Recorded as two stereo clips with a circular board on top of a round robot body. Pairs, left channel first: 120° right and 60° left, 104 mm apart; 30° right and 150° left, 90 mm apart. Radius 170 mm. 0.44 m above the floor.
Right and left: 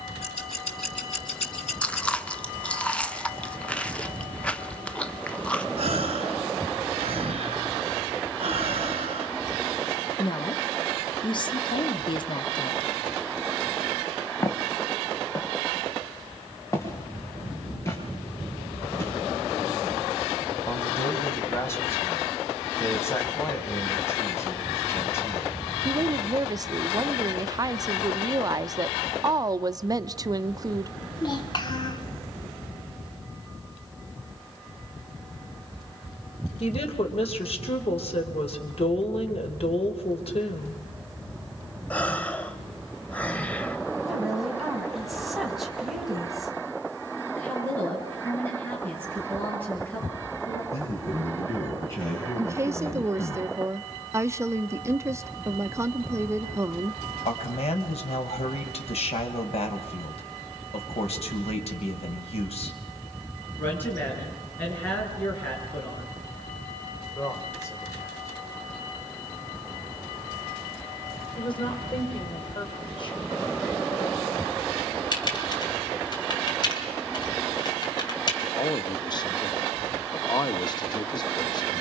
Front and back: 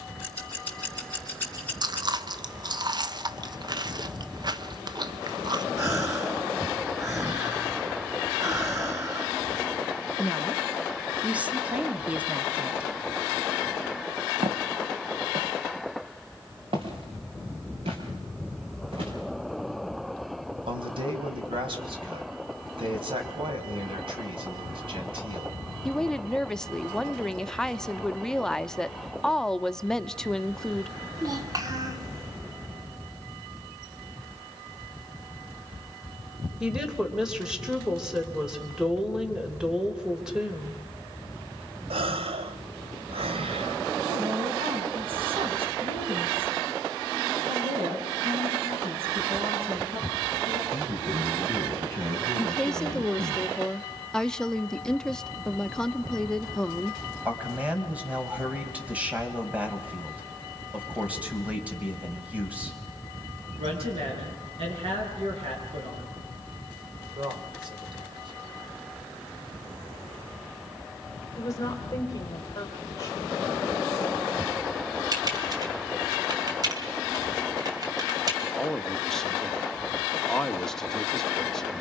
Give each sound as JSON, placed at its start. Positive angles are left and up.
{"t": 0.2, "sound": "scissors", "azimuth_deg": -105, "distance_m": 4.0}
{"t": 1.8, "sound": "chewing", "azimuth_deg": 165, "distance_m": 1.1}
{"t": 5.8, "sound": "a gasp", "azimuth_deg": 95, "distance_m": 2.5}
{"t": 10.2, "sound": "a woman speaking", "azimuth_deg": -140, "distance_m": 1.6}
{"t": 14.4, "sound": "footsteps", "azimuth_deg": 180, "distance_m": 1.8}
{"t": 20.7, "sound": "a man speaking", "azimuth_deg": 175, "distance_m": 3.5}
{"t": 25.9, "sound": "a woman speaking", "azimuth_deg": 50, "distance_m": 0.8}
{"t": 31.1, "sound": "a child speaking", "azimuth_deg": -165, "distance_m": 2.0}
{"t": 36.6, "sound": "a woman speaking", "azimuth_deg": -125, "distance_m": 3.0}
{"t": 41.9, "sound": "a gasp", "azimuth_deg": 165, "distance_m": 0.9}
{"t": 44.1, "sound": "a woman speaking", "azimuth_deg": 150, "distance_m": 3.5}
{"t": 47.4, "sound": "a woman speaking", "azimuth_deg": 165, "distance_m": 8.0}
{"t": 50.7, "sound": "a man speaking", "azimuth_deg": 180, "distance_m": 6.5}
{"t": 52.4, "sound": "a woman speaking", "azimuth_deg": 45, "distance_m": 0.9}
{"t": 57.2, "sound": "a man speaking", "azimuth_deg": -135, "distance_m": 3.0}
{"t": 63.6, "sound": "a woman speaking", "azimuth_deg": 170, "distance_m": 6.5}
{"t": 67.2, "sound": "a man speaking", "azimuth_deg": 180, "distance_m": 3.0}
{"t": 71.4, "sound": "a woman speaking", "azimuth_deg": -85, "distance_m": 3.0}
{"t": 75.1, "sound": "typing on a keyboard", "azimuth_deg": -165, "distance_m": 3.0}
{"t": 78.4, "sound": "a man speaking", "azimuth_deg": -110, "distance_m": 1.4}